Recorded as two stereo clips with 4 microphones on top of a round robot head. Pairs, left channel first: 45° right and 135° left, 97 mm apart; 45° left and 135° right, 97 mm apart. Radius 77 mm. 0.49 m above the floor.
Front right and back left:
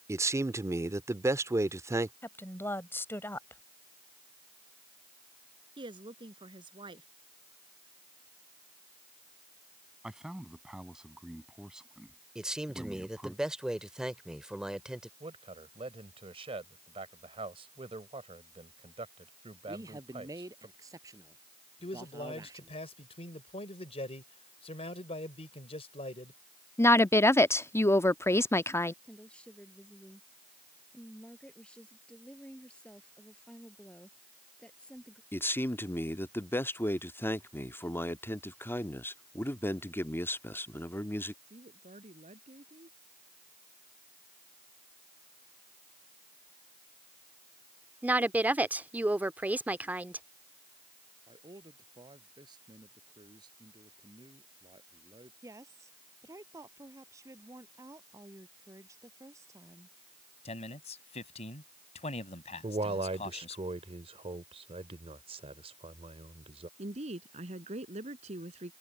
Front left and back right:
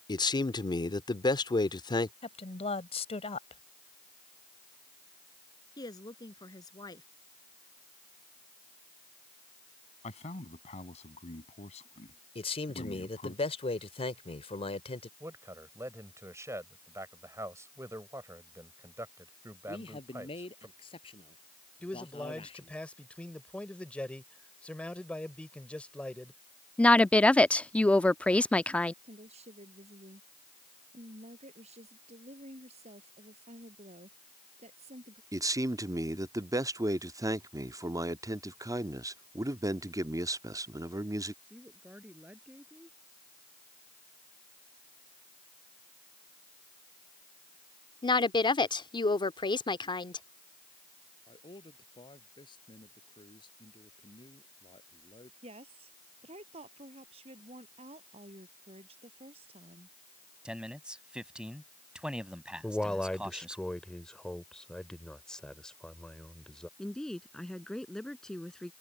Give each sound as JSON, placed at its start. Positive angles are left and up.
{"t": 0.1, "sound": "a man speaking", "azimuth_deg": 80}
{"t": 2.2, "sound": "a woman speaking", "azimuth_deg": 25}
{"t": 5.8, "sound": "a woman speaking", "azimuth_deg": 95}
{"t": 10.0, "sound": "a man speaking", "azimuth_deg": 55}
{"t": 12.3, "sound": "a man speaking", "azimuth_deg": 55}
{"t": 15.2, "sound": "a man speaking", "azimuth_deg": 160}
{"t": 19.7, "sound": "a man speaking", "azimuth_deg": 80}
{"t": 21.8, "sound": "a man speaking", "azimuth_deg": -35}
{"t": 26.8, "sound": "a woman speaking", "azimuth_deg": -20}
{"t": 29.0, "sound": "a woman speaking", "azimuth_deg": -125}
{"t": 35.3, "sound": "a man speaking", "azimuth_deg": -100}
{"t": 41.5, "sound": "a woman speaking", "azimuth_deg": 145}
{"t": 48.0, "sound": "a woman speaking", "azimuth_deg": 65}
{"t": 51.3, "sound": "a man speaking", "azimuth_deg": 90}
{"t": 55.4, "sound": "a woman speaking", "azimuth_deg": -160}
{"t": 60.5, "sound": "a man speaking", "azimuth_deg": -55}
{"t": 62.6, "sound": "a man speaking", "azimuth_deg": 125}
{"t": 66.8, "sound": "a woman speaking", "azimuth_deg": 130}